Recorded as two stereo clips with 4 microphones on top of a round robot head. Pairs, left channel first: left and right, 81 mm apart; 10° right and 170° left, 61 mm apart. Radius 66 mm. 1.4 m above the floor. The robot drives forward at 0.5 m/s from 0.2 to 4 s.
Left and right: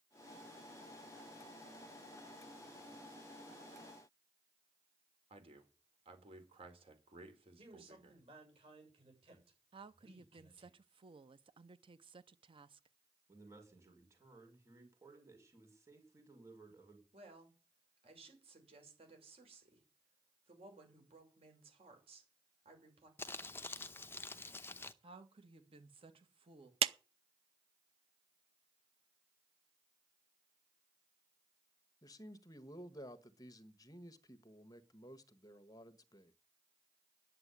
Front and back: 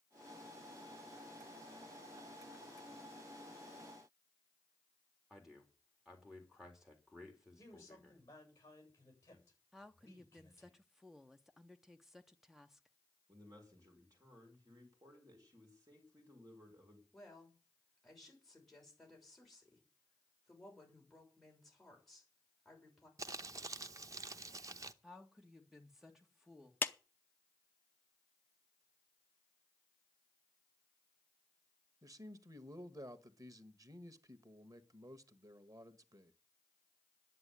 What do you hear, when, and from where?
5.3 s a man speaking: 105° right, 4 m
7.6 s a man speaking: 65° right, 7.5 m
9.7 s a woman speaking: 105° right, 1.1 m
13.3 s a man speaking: 145° right, 6 m
17.1 s a woman speaking: 95° right, 6.5 m
23.2 s crumpling: 150° left, 0.7 m
25.0 s a woman speaking: 105° right, 2.5 m
26.8 s a clap: 75° right, 0.6 m
32.0 s a man speaking: 140° left, 1.3 m